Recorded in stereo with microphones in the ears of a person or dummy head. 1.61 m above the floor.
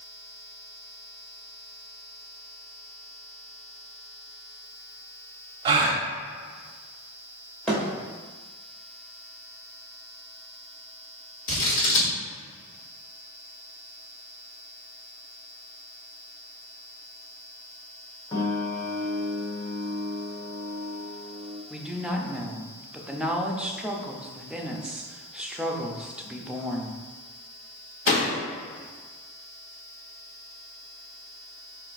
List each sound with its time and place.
5.7 s a gasp: 30° right (ahead or behind), 0.8 m
7.7 s a thud: 5° left (ahead or behind), 1.2 m
11.5 s scissors: 70° left (ahead or behind), 1.6 m
18.3 s a piano: 15° left (ahead or behind), 0.8 m
21.7 s a woman speaking: 5° right (ahead or behind), 0.6 m
28.1 s a door slam: 55° left (ahead or behind), 1.5 m